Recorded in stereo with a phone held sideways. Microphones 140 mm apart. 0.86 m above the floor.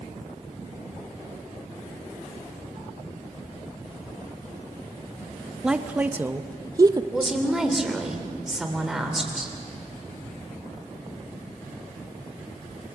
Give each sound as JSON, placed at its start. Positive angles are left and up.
{"t": 5.6, "sound": "a woman speaking", "side_deg": -5, "distance_m": 1.0}
{"t": 7.1, "sound": "a woman speaking", "side_deg": -5, "distance_m": 3.0}